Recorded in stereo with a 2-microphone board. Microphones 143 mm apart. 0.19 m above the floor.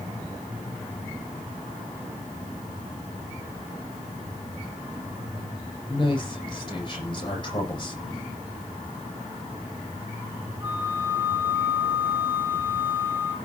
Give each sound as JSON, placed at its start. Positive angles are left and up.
{"t": 5.9, "sound": "a man speaking", "side_deg": 35, "distance_m": 9.5}
{"t": 10.6, "sound": "a flute", "side_deg": -15, "distance_m": 3.5}